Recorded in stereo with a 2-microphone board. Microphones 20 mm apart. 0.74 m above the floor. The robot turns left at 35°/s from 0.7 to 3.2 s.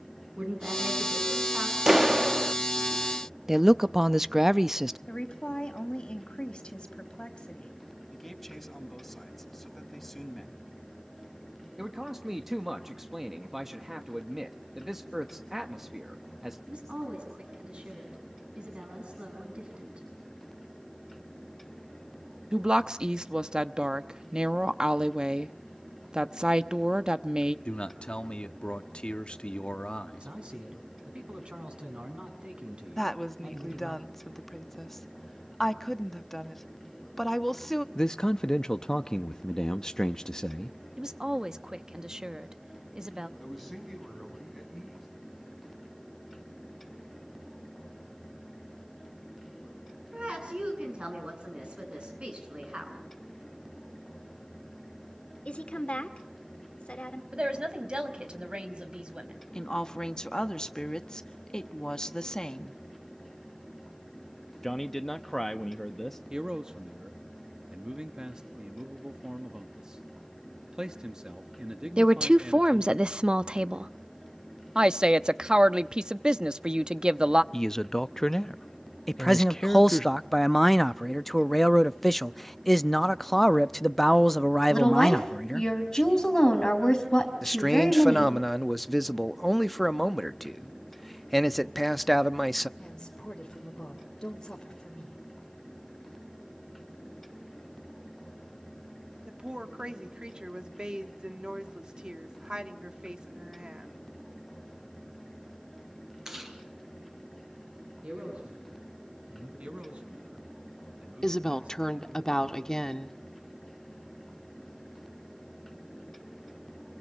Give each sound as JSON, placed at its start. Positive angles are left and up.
{"t": 0.4, "sound": "a woman speaking", "azimuth_deg": -100, "distance_m": 7.5}
{"t": 1.9, "sound": "a clap", "side_deg": -15, "distance_m": 0.9}
{"t": 3.5, "sound": "a woman speaking", "side_deg": -20, "distance_m": 0.6}
{"t": 5.1, "sound": "a woman speaking", "side_deg": 55, "distance_m": 4.0}
{"t": 8.1, "sound": "a man speaking", "side_deg": 0, "distance_m": 4.5}
{"t": 11.8, "sound": "a man speaking", "side_deg": -20, "distance_m": 1.2}
{"t": 16.7, "sound": "a woman speaking", "side_deg": -60, "distance_m": 7.5}
{"t": 22.5, "sound": "a woman speaking", "side_deg": -35, "distance_m": 0.9}
{"t": 27.6, "sound": "a man speaking", "side_deg": 60, "distance_m": 1.4}
{"t": 30.1, "sound": "a man speaking", "side_deg": -60, "distance_m": 6.0}
{"t": 33.0, "sound": "a woman speaking", "side_deg": 5, "distance_m": 1.2}
{"t": 38.0, "sound": "a man speaking", "side_deg": 35, "distance_m": 0.7}
{"t": 41.0, "sound": "a woman speaking", "side_deg": -25, "distance_m": 1.0}
{"t": 43.4, "sound": "a man speaking", "side_deg": 0, "distance_m": 6.5}
{"t": 50.1, "sound": "a woman speaking", "side_deg": -50, "distance_m": 7.5}
{"t": 55.5, "sound": "a woman speaking", "side_deg": 70, "distance_m": 2.0}
{"t": 57.3, "sound": "a woman speaking", "side_deg": -45, "distance_m": 3.5}
{"t": 59.5, "sound": "a woman speaking", "side_deg": 40, "distance_m": 1.4}
{"t": 64.6, "sound": "a man speaking", "side_deg": 10, "distance_m": 0.8}
{"t": 66.3, "sound": "a man speaking", "side_deg": -35, "distance_m": 1.0}
{"t": 72.0, "sound": "a woman speaking", "side_deg": -50, "distance_m": 0.8}
{"t": 74.8, "sound": "a woman speaking", "side_deg": -45, "distance_m": 0.7}
{"t": 77.5, "sound": "a man speaking", "side_deg": 25, "distance_m": 0.5}
{"t": 79.1, "sound": "a man speaking", "side_deg": 5, "distance_m": 0.6}
{"t": 84.7, "sound": "a woman speaking", "side_deg": 30, "distance_m": 4.5}
{"t": 87.4, "sound": "a man speaking", "side_deg": 10, "distance_m": 0.8}
{"t": 92.8, "sound": "a woman speaking", "side_deg": 35, "distance_m": 3.0}
{"t": 99.3, "sound": "a woman speaking", "side_deg": -45, "distance_m": 1.9}
{"t": 106.2, "sound": "chewing", "side_deg": -25, "distance_m": 5.0}
{"t": 108.0, "sound": "a man speaking", "side_deg": -85, "distance_m": 9.5}
{"t": 109.6, "sound": "a man speaking", "side_deg": -75, "distance_m": 6.5}
{"t": 111.2, "sound": "a woman speaking", "side_deg": 20, "distance_m": 1.3}